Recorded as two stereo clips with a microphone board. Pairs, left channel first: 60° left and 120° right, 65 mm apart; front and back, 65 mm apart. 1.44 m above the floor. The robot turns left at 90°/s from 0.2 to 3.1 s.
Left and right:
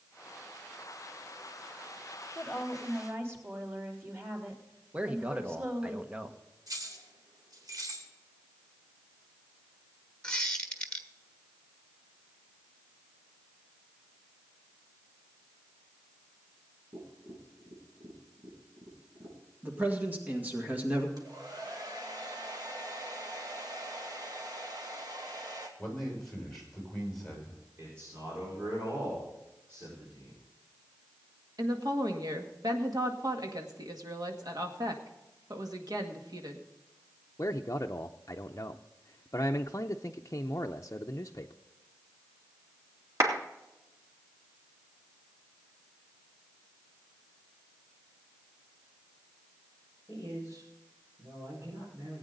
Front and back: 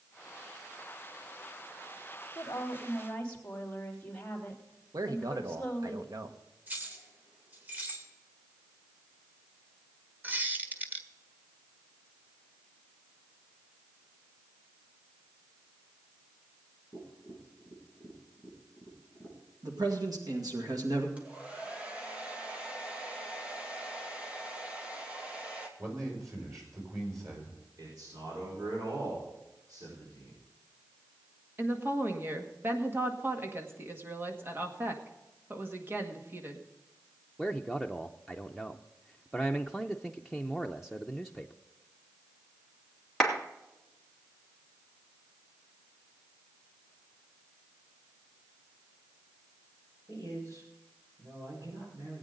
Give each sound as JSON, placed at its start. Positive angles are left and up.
{"t": 2.4, "sound": "a woman speaking", "azimuth_deg": 0, "distance_m": 3.0}
{"t": 4.9, "sound": "a man speaking", "azimuth_deg": 170, "distance_m": 1.2}
{"t": 6.7, "sound": "keys jangling", "azimuth_deg": -120, "distance_m": 3.0}
{"t": 10.2, "sound": "a squeak", "azimuth_deg": 135, "distance_m": 1.4}
{"t": 16.9, "sound": "tapping", "azimuth_deg": -140, "distance_m": 5.5}
{"t": 19.6, "sound": "a man speaking", "azimuth_deg": 175, "distance_m": 2.0}
{"t": 21.2, "sound": "a hair dryer", "azimuth_deg": -110, "distance_m": 2.5}
{"t": 25.8, "sound": "a man speaking", "azimuth_deg": 145, "distance_m": 6.0}
{"t": 27.8, "sound": "a man speaking", "azimuth_deg": -170, "distance_m": 5.0}
{"t": 31.6, "sound": "a woman speaking", "azimuth_deg": -125, "distance_m": 1.9}
{"t": 37.4, "sound": "a man speaking", "azimuth_deg": 90, "distance_m": 0.6}
{"t": 43.2, "sound": "a clap", "azimuth_deg": -85, "distance_m": 2.5}
{"t": 50.1, "sound": "a man speaking", "azimuth_deg": -165, "distance_m": 5.0}